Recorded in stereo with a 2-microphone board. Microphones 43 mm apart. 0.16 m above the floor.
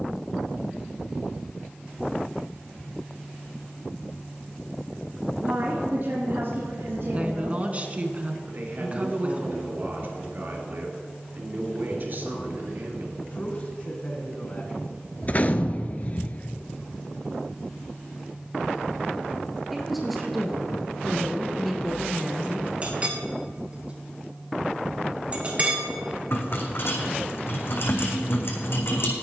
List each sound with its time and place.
5.4 s a woman speaking: 50° right (ahead or behind), 2.5 m; by 7.6 s 75° right (ahead or behind), 4.5 m
7.1 s a woman speaking: 35° right (ahead or behind), 1.2 m
8.5 s a man speaking: 55° right (ahead or behind), 3 m
13.2 s a man speaking: 35° left (ahead or behind), 1.5 m
15.2 s a gunshot: 35° left (ahead or behind), 0.6 m
19.7 s a woman speaking: centre (ahead or behind), 2.5 m
22.8 s a clink: 30° right (ahead or behind), 2.5 m
26.3 s a rattle: 60° left (ahead or behind), 1.9 m